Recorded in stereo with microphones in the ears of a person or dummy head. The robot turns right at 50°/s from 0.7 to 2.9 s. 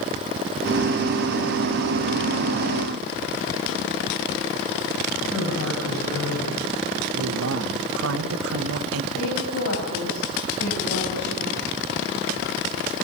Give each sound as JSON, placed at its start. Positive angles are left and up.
{"t": 5.3, "sound": "a woman speaking", "side_deg": 80, "distance_m": 9.0}
{"t": 7.1, "sound": "a man speaking", "side_deg": -75, "distance_m": 1.2}
{"t": 9.1, "sound": "a woman speaking", "side_deg": 70, "distance_m": 7.0}